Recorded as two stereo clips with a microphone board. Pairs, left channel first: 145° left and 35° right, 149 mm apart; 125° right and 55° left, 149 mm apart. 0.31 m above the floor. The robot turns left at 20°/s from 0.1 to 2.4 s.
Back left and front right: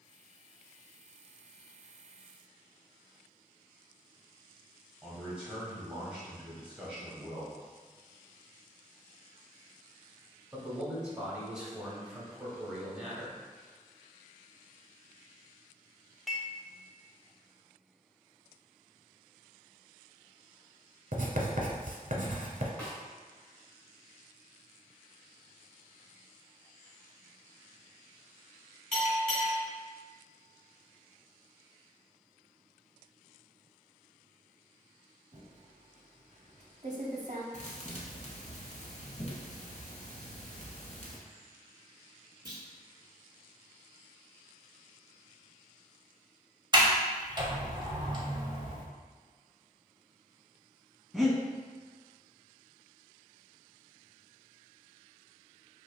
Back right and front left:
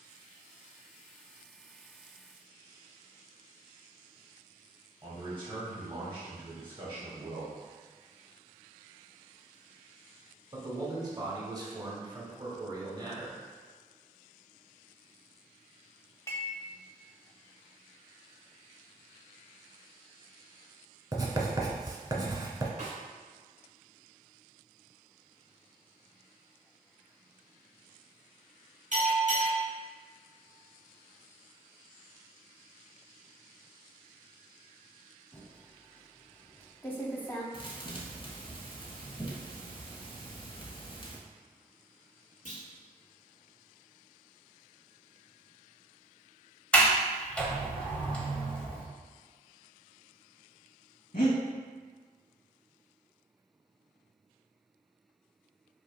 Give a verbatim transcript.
On the return, he launched into a discussion of will. But the woman's body was formed from corporeal matter. This is the sound.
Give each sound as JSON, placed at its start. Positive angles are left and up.
{"t": 5.0, "sound": "a man speaking", "azimuth_deg": 45, "distance_m": 1.3}
{"t": 10.5, "sound": "a man speaking", "azimuth_deg": 45, "distance_m": 0.9}
{"t": 16.3, "sound": "dishes clattering", "azimuth_deg": -125, "distance_m": 0.6}
{"t": 21.1, "sound": "writing", "azimuth_deg": -5, "distance_m": 0.6}
{"t": 22.8, "sound": "a snare drum", "azimuth_deg": 65, "distance_m": 1.8}
{"t": 28.9, "sound": "a bell", "azimuth_deg": 65, "distance_m": 1.9}
{"t": 35.3, "sound": "typing on a keyboard", "azimuth_deg": -50, "distance_m": 0.5}
{"t": 37.5, "sound": "a thud", "azimuth_deg": -175, "distance_m": 1.2}
{"t": 42.5, "sound": "a clunk", "azimuth_deg": -95, "distance_m": 0.8}
{"t": 46.7, "sound": "a sliding door", "azimuth_deg": -50, "distance_m": 0.6}
{"t": 51.1, "sound": "breathing", "azimuth_deg": -125, "distance_m": 0.7}